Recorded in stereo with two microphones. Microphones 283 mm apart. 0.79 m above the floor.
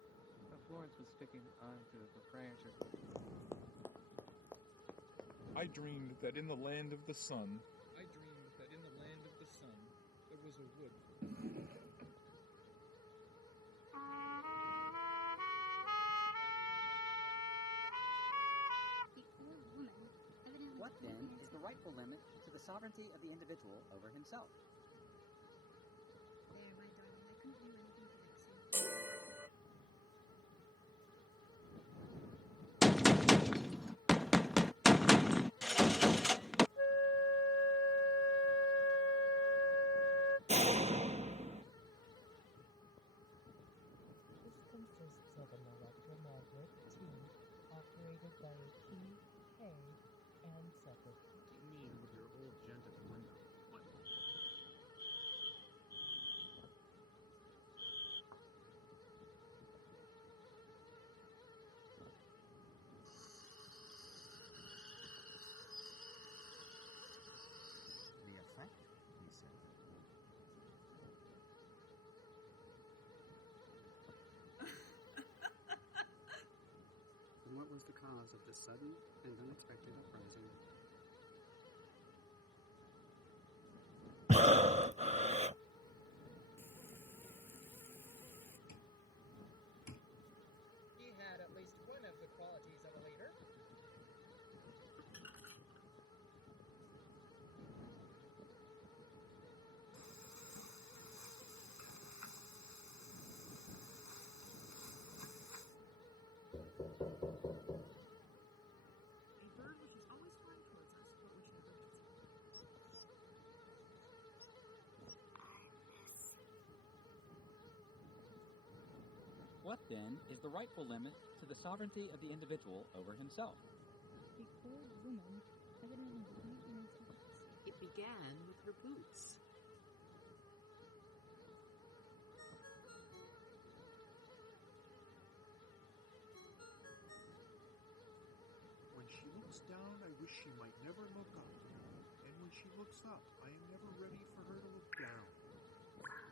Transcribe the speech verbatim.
Florence was sticking onto the branch. I dreamed that in the land of the sun. I dreamed that in the land of the sun there was a wood. What then is the rightful limit to the sovereignty of the individual over himself? There, my darling, I couldn't do anything for that scene. This consists of an electromagnet T operated by a key A and separate. What do you mean with your old gent at the window? What? The effect, he said. And what was the cause of this sudden and unexpected uprising? He had at least one of the qualities of a leader. What, then, is the rightful limit to the sovereignty of the individual over himself? The old woman evidently didn't answer. It began with her boots. When she looks down, I wish she might never look up. And when she looks up, I am never ready for her to look down.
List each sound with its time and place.
0.5 s a man speaking: 5° right (ahead or behind)
2.8 s running footsteps: 15° left (ahead or behind); by 5.4 s 5° left (ahead or behind)
5.5 s a man speaking: 30° left (ahead or behind)
7.9 s a man speaking: 40° right (ahead or behind)
11.2 s a drawer: 35° right (ahead or behind)
13.9 s a trumpet: 80° left
19.2 s a woman speaking: 55° right (ahead or behind)
20.8 s a man speaking: 15° right (ahead or behind)
26.5 s a woman speaking: 55° left (ahead or behind)
28.7 s a chime: 5° right (ahead or behind)
32.8 s a gunshot: centre (ahead or behind)
36.8 s a flute: 50° left (ahead or behind)
40.5 s a door slam: 25° right (ahead or behind)
44.4 s a woman speaking: 25° left (ahead or behind)
51.3 s a man speaking: 5° right (ahead or behind)
54.0 s a fire alarm: 65° left (ahead or behind)
58.3 s a thud: 75° right (ahead or behind)
63.0 s cutlery clinking: 50° right (ahead or behind)
68.2 s a man speaking: 10° left (ahead or behind)
74.6 s a giggle: 55° left (ahead or behind)
77.4 s a man speaking: 60° right (ahead or behind)
84.3 s breathing: 25° right (ahead or behind)
86.6 s frying: 10° left (ahead or behind)
88.7 s an alarm clock: 85° left
91.0 s a woman speaking: 40° left (ahead or behind)
95.0 s crumpling: 50° left (ahead or behind)
99.9 s frying: 80° left
106.5 s knocking: 15° left (ahead or behind)
109.4 s a woman speaking: 55° left (ahead or behind)
112.5 s dishes clattering: 20° left (ahead or behind)
115.3 s whispering: 85° right
119.6 s a man speaking: 15° left (ahead or behind)
124.4 s a woman speaking: 25° right (ahead or behind)
127.7 s a woman speaking: 60° left (ahead or behind)
132.4 s a ringtone: 65° left (ahead or behind)
138.9 s a man speaking: 70° left (ahead or behind)
144.9 s dripping: 5° left (ahead or behind)